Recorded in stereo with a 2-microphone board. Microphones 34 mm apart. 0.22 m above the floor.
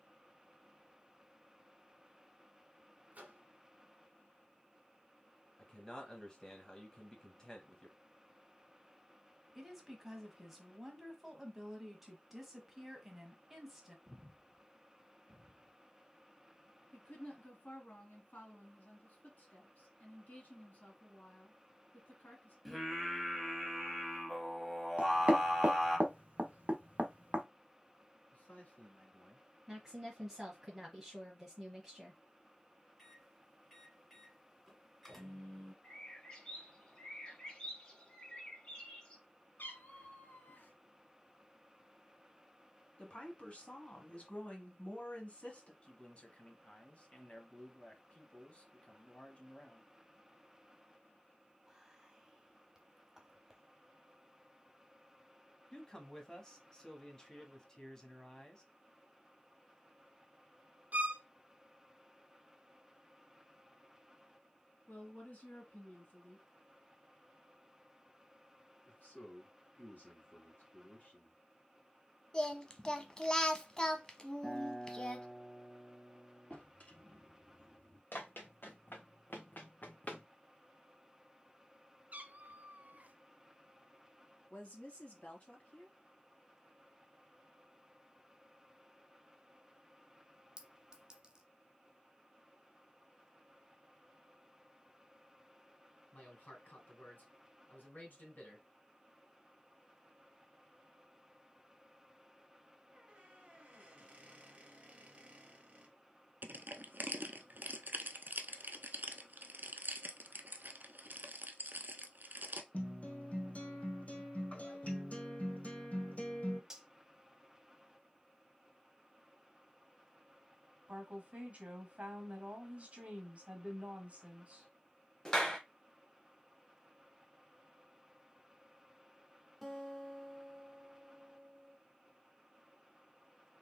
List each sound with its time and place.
3.1 s a microwave: 55° right (ahead or behind), 1.4 m
5.6 s a man speaking: 20° left (ahead or behind), 1.0 m
9.6 s a woman speaking: 5° right (ahead or behind), 1.4 m
14.1 s breathing: 5° left (ahead or behind), 0.5 m
16.9 s a woman speaking: 55° left (ahead or behind), 2.5 m
22.6 s singing: centre (ahead or behind), 1.1 m
25.0 s knocking: 45° right (ahead or behind), 1.2 m
28.3 s a man speaking: 55° left (ahead or behind), 2.5 m
29.7 s a woman speaking: 10° right (ahead or behind), 1.1 m
33.0 s a microwave: 5° left (ahead or behind), 2.5 m
35.8 s a bird: 30° left (ahead or behind), 1.5 m
39.6 s a cat meowing: 75° left (ahead or behind), 0.9 m
43.0 s a woman speaking: 40° left (ahead or behind), 1.6 m
45.8 s a man speaking: 35° left (ahead or behind), 1.3 m
51.7 s whispering: 15° right (ahead or behind), 1.0 m
55.7 s a man speaking: 20° left (ahead or behind), 1.2 m
60.9 s a violin: 50° right (ahead or behind), 0.7 m
64.9 s a woman speaking: 45° left (ahead or behind), 2.5 m
68.8 s a man speaking: 55° left (ahead or behind), 2.5 m
72.3 s singing: 25° left (ahead or behind), 0.8 m
74.4 s a guitar: 25° left (ahead or behind), 1.2 m
76.5 s a drawer: 50° left (ahead or behind), 1.9 m
78.1 s running footsteps: 85° left, 2 m; by 80.2 s 50° left (ahead or behind), 1.1 m
82.1 s a cat meowing: 50° right (ahead or behind), 0.5 m
84.5 s a woman speaking: 40° left (ahead or behind), 2 m
90.6 s a clink: 20° right (ahead or behind), 0.7 m
96.1 s a man speaking: 60° left (ahead or behind), 3 m
102.9 s a squeak: 40° right (ahead or behind), 1.5 m
106.4 s crushing: 70° right (ahead or behind), 0.6 m
112.7 s a guitar: 45° left (ahead or behind), 1.6 m
116.7 s cutlery clinking: 15° right (ahead or behind), 0.6 m
120.9 s a woman speaking: 40° right (ahead or behind), 1.7 m
125.2 s a clap: 20° left (ahead or behind), 1.3 m
129.6 s a guitar: 5° left (ahead or behind), 1.0 m